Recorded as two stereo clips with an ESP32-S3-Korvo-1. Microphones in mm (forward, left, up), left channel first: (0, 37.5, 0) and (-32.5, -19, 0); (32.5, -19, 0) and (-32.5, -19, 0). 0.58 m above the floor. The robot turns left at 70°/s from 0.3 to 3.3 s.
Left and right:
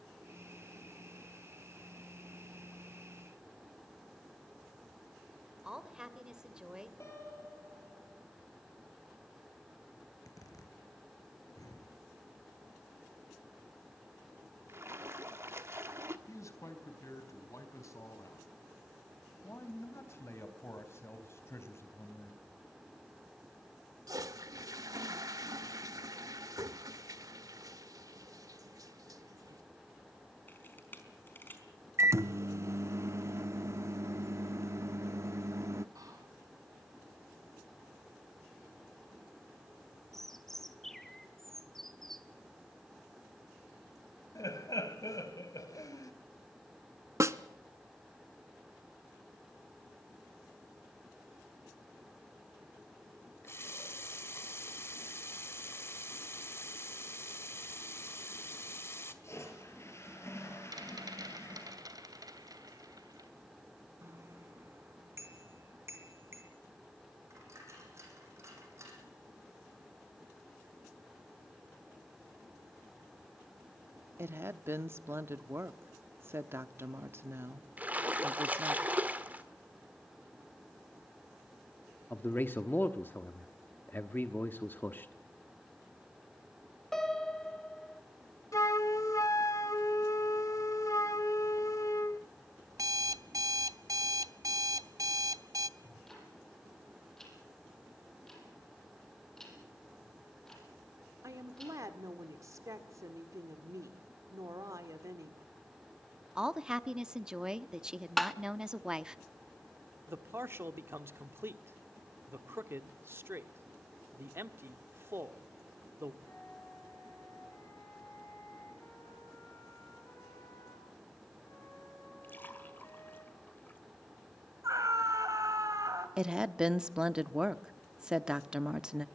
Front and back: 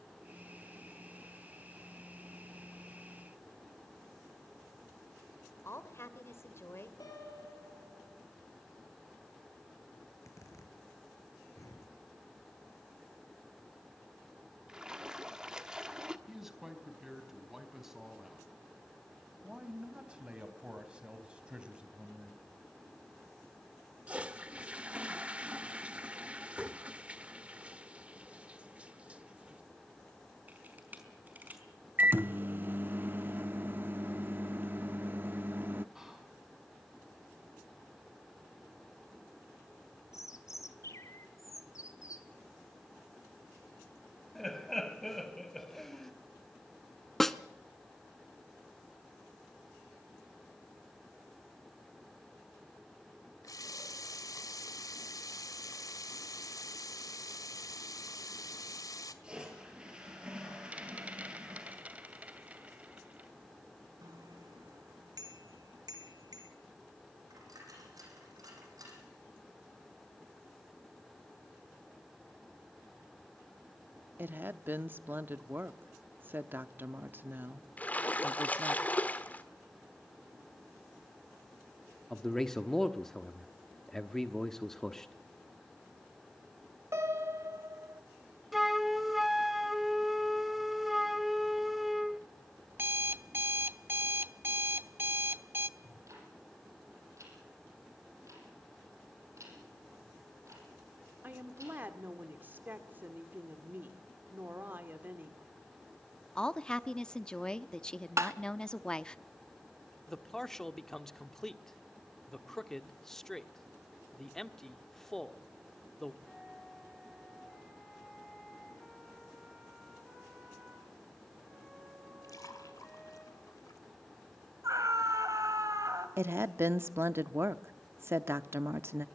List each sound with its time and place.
5.6 s a woman speaking: 40° right, 2 m
7.0 s a piano: 20° left, 6 m
10.0 s a zipper: 40° left, 5 m
14.7 s a splash: 105° right, 1.4 m
16.3 s a man speaking: 100° left, 3.5 m
19.4 s a man speaking: 110° left, 3 m
24.1 s a toilet flushing: 110° right, 1.2 m
30.5 s a camera shutter: 120° left, 4.5 m
32.0 s a microwave: 130° right, 0.6 m
36.0 s whispering: 95° right, 6 m
40.1 s a bird: 25° right, 1.7 m
44.4 s laughter: 85° left, 3 m
47.2 s a snare drum: 85° right, 1.0 m
53.4 s a running tap: 15° left, 2 m
59.2 s a toilet flushing: 105° left, 6 m
60.7 s a rattle: 110° right, 2.5 m
64.0 s a bicycle bell: 165° right, 4 m
67.3 s a dropped coin: 160° right, 7.5 m
74.2 s a woman speaking: 140° right, 0.9 m
77.8 s a splash: 60° right, 1.7 m
82.1 s a man speaking: 75° left, 1.1 m
86.9 s a piano: 145° left, 2.5 m
88.5 s a flute: 95° left, 1.0 m
92.7 s an alarm clock: 125° right, 0.7 m
95.8 s ticking: 145° left, 7.5 m
101.2 s a woman speaking: 125° right, 1.9 m
106.3 s a woman speaking: 55° right, 0.8 m
108.2 s tapping: 150° left, 0.9 m
110.1 s a man speaking: 80° right, 1.2 m
116.2 s a flute: 95° left, 7 m
122.2 s a splash: 5° left, 2.5 m
124.6 s a scream: 150° right, 3 m
126.2 s a woman speaking: 170° left, 0.7 m